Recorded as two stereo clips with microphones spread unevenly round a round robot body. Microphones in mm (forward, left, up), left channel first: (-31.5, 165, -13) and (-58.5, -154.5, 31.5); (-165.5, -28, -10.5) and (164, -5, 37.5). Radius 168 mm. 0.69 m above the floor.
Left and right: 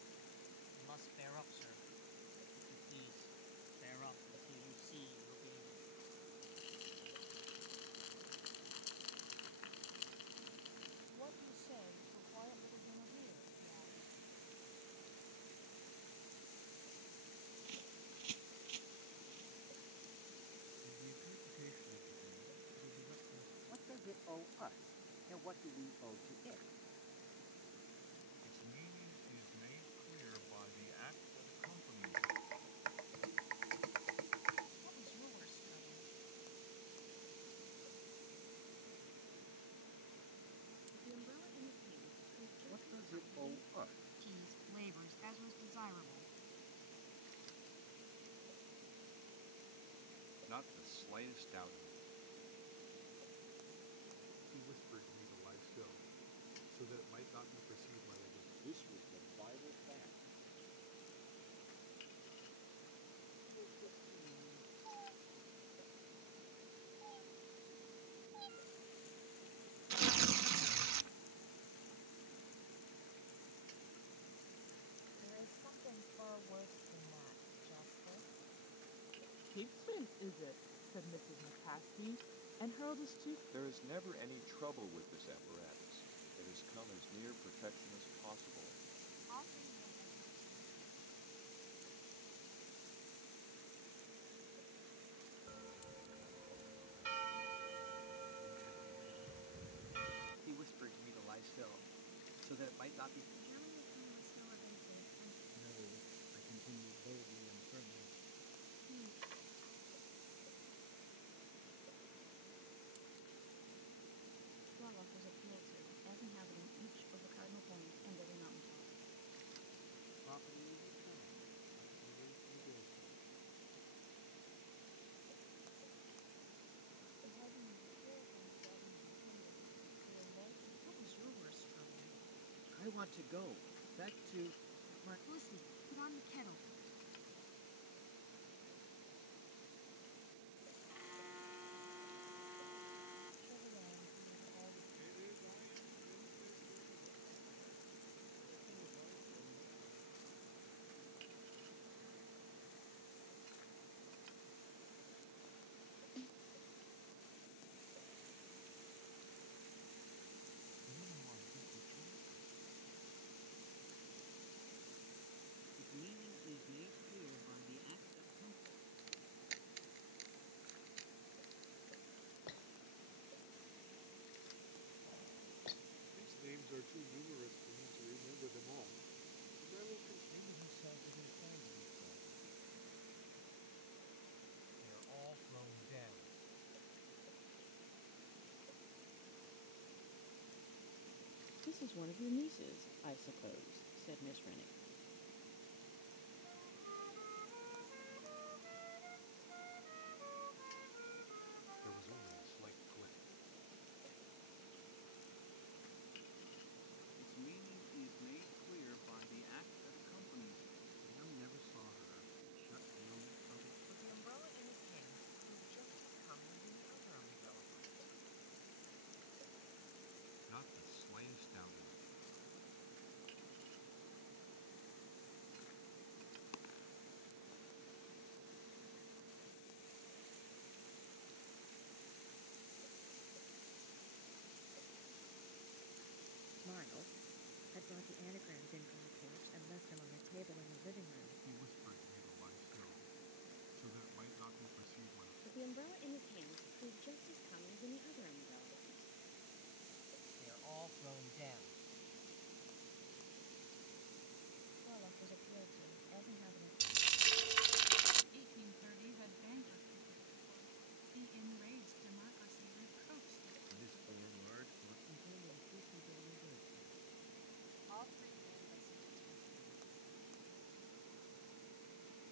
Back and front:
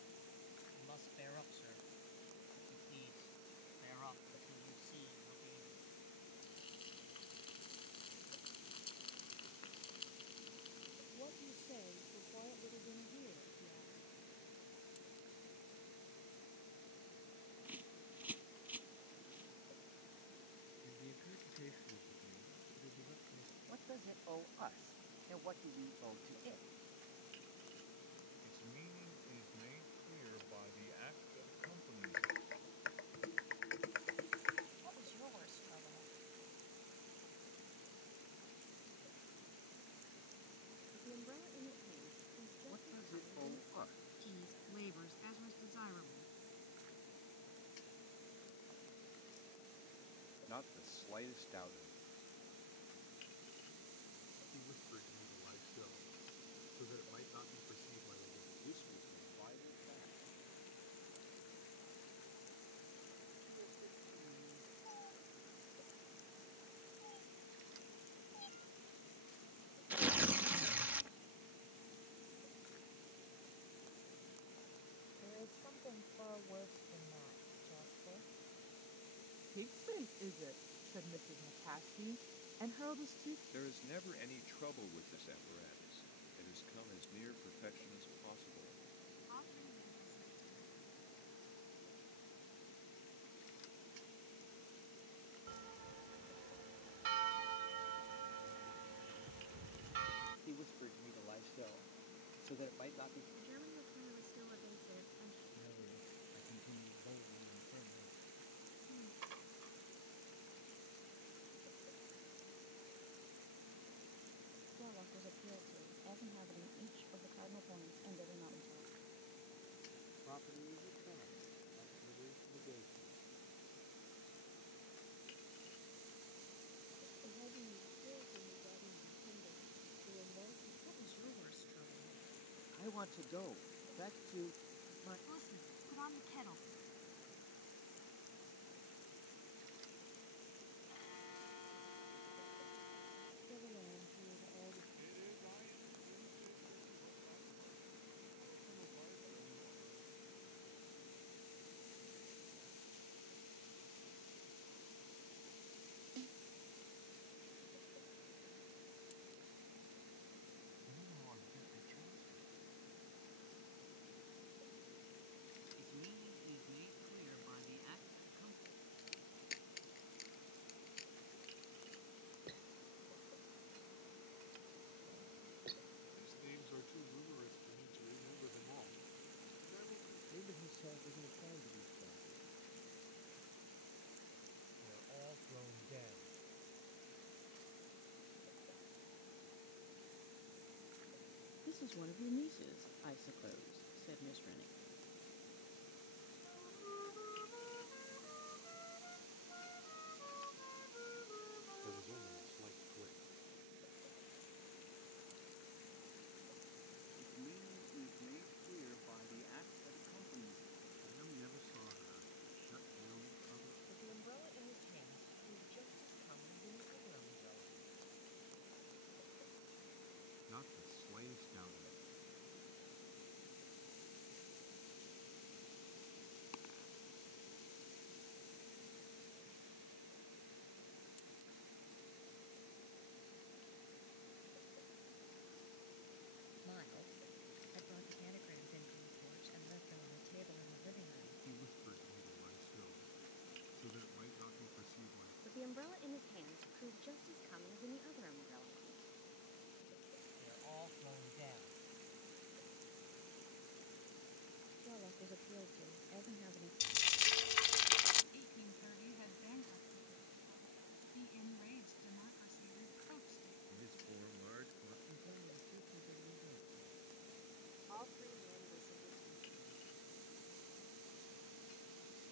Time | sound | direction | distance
0.8 | a man speaking | 110° left | ?
6.4 | frying | 105° left | ?
11.2 | a woman speaking | 105° right | ?
17.6 | a bird | 80° right | ?
20.8 | a man speaking | 120° right | ?
23.7 | a man speaking | straight ahead | ?
28.4 | a man speaking | 65° right | ?
31.6 | typing on a keyboard | 120° right | ?
34.8 | a woman speaking | 30° left | ?
40.9 | a woman speaking | 90° right | ?
42.7 | a man speaking | 150° right | ?
44.2 | a woman speaking | 120° right | ?
50.5 | a man speaking | 110° right | ?
54.5 | a man speaking | 135° right | ?
58.6 | a man speaking | 165° right | ?
63.4 | a woman speaking | 30° left | ?
64.8 | a cat meowing | 105° right | ?
69.9 | tearing paper | 90° right | ?
75.2 | a woman speaking | 100° left | ?
79.5 | a woman speaking | 90° left | ?
83.5 | a man speaking | 175° right | ?
89.3 | a woman speaking | 120° right | ?
95.5 | a bell | 25° right | ?
100.5 | a man speaking | 120° right | ?
103.3 | a woman speaking | 50° right | ?
105.5 | a man speaking | 145° right | ?
109.2 | dishes clattering | 35° right | ?
114.8 | a woman speaking | 70° right | ?
120.2 | a man speaking | 100° left | ?
127.2 | a woman speaking | 70° right | ?
130.8 | a woman speaking | 130° right | ?
132.7 | a man speaking | 130° right | ?
135.3 | a woman speaking | 145° left | ?
140.9 | a violin | straight behind | ?
143.4 | a woman speaking | 95° right | ?
145.0 | a man speaking | 40° right | ?
156.2 | a snare drum | 5° left | ?
160.9 | a man speaking | 20° right | ?
165.8 | a man speaking | 20° right | ?
168.7 | a crack | 110° right | ?
172.5 | a squeak | 65° left | ?
176.2 | a man speaking | 155° right | ?
180.3 | a man speaking | 100° right | ?
184.8 | a man speaking | 75° left | ?
191.7 | a woman speaking | 140° left | ?
196.4 | a flute | 95° right | ?
201.8 | a man speaking | 80° left | ?
207.2 | a man speaking | 105° left | ?
211.0 | a man speaking | 45° right | ?
213.9 | a woman speaking | 110° left | ?
220.5 | a man speaking | 85° left | ?
226.5 | a dropped coin | 135° left | ?
236.6 | a woman speaking | 175° right | ?
241.4 | a man speaking | 115° right | ?
245.4 | a woman speaking | 105° left | ?
250.4 | a man speaking | straight behind | ?
254.8 | a woman speaking | 80° right | ?
256.8 | frying | 140° right | ?
258.3 | a woman speaking | 135° right | ?
263.7 | a man speaking | 40° right | ?
265.1 | a man speaking | 35° right | ?
267.9 | a woman speaking | 80° right | ?